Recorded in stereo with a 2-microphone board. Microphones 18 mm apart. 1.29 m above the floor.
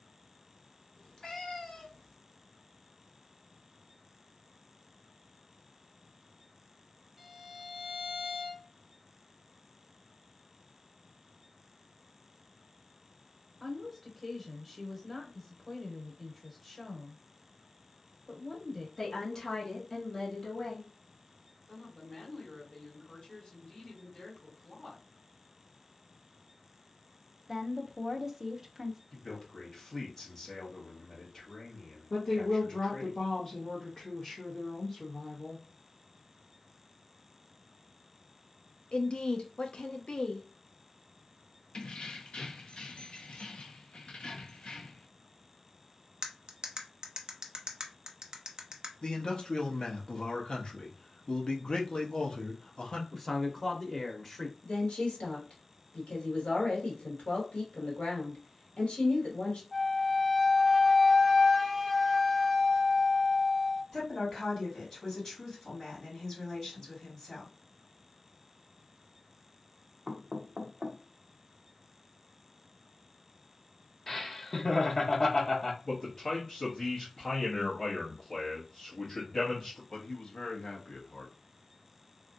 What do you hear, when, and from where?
1.0 s a cat meowing: 40° left (ahead or behind), 1.5 m
7.2 s a violin: 20° right (ahead or behind), 1.5 m
13.6 s a woman speaking: 5° left (ahead or behind), 0.7 m
19.0 s a woman speaking: 20° left (ahead or behind), 1.3 m
21.7 s a woman speaking: 70° left (ahead or behind), 2 m
27.5 s a woman speaking: 25° right (ahead or behind), 0.6 m
29.1 s a man speaking: 25° left (ahead or behind), 1.5 m
32.1 s a woman speaking: 35° left (ahead or behind), 1.4 m
38.9 s a woman speaking: 55° left (ahead or behind), 0.6 m
41.7 s keys jangling: 55° left (ahead or behind), 0.6 m
46.2 s cutlery clinking: 40° right (ahead or behind), 0.6 m
49.0 s a man speaking: 45° left (ahead or behind), 0.8 m
53.1 s a man speaking: 25° left (ahead or behind), 0.6 m
54.6 s a woman speaking: 65° left (ahead or behind), 1.7 m
59.7 s a flute: centre (ahead or behind), 0.8 m
63.9 s a woman speaking: 25° left (ahead or behind), 2.5 m
70.1 s knocking: 35° right (ahead or behind), 0.6 m
74.1 s laughter: 25° left (ahead or behind), 0.6 m
75.8 s a man speaking: 35° left (ahead or behind), 1.0 m
79.9 s a man speaking: 45° left (ahead or behind), 1.1 m